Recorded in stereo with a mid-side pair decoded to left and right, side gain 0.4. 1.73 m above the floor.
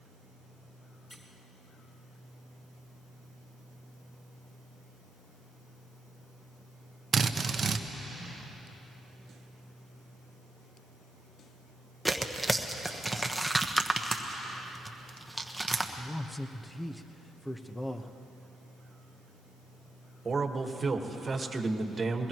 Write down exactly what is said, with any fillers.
Something to eat, first of all. Horrible filth festered in the damned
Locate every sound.
1.1 s a squeak: 20° left, 2.5 m
7.1 s a drill: 45° right, 0.9 m
12.1 s tearing paper: 10° right, 1.3 m
16.0 s a man speaking: 15° left, 1.2 m
20.2 s a man speaking: 35° right, 1.7 m